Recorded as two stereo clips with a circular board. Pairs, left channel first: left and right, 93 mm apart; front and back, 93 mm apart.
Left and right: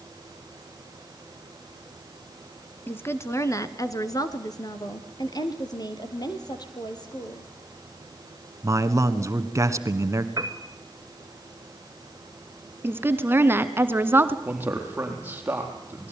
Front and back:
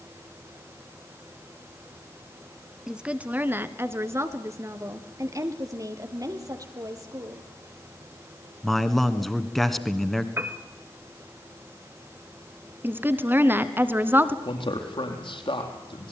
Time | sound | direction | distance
2.9 | a woman speaking | 110° left | 1.0 m
8.6 | a man speaking | 85° right | 1.6 m
10.4 | a piano | 125° right | 2 m
12.8 | a woman speaking | 135° right | 1.5 m
14.4 | a man speaking | 20° right | 4 m